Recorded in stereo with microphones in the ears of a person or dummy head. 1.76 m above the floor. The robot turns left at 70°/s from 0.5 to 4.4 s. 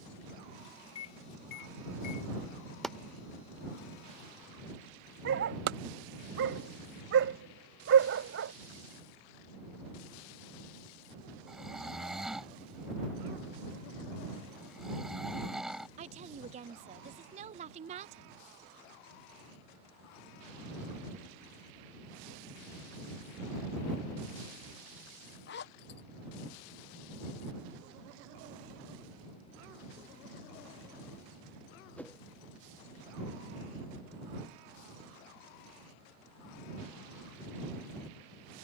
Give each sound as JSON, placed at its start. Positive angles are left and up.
{"t": 0.9, "sound": "a microwave", "side_deg": 35}
{"t": 2.8, "sound": "chopping", "side_deg": 0}
{"t": 5.2, "sound": "a dog barking", "side_deg": -70}
{"t": 11.5, "sound": "snoring", "side_deg": -5}
{"t": 16.0, "sound": "a woman speaking", "side_deg": -40}
{"t": 25.5, "sound": "a zipper", "side_deg": 65}
{"t": 32.0, "sound": "a whoosh", "side_deg": 5}